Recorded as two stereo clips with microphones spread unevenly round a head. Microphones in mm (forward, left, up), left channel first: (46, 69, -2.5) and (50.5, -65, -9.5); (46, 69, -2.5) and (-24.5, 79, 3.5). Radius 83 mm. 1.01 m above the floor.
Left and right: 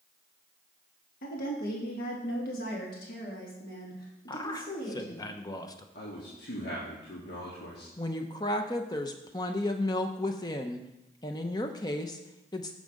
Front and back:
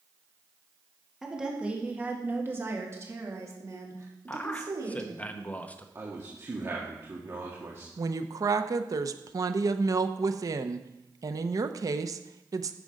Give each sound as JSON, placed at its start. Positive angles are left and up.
{"t": 1.2, "sound": "a woman speaking", "azimuth_deg": 90, "distance_m": 1.6}
{"t": 4.3, "sound": "a man speaking", "azimuth_deg": 45, "distance_m": 0.9}
{"t": 6.0, "sound": "a man speaking", "azimuth_deg": 120, "distance_m": 1.7}
{"t": 8.0, "sound": "a woman speaking", "azimuth_deg": 155, "distance_m": 0.7}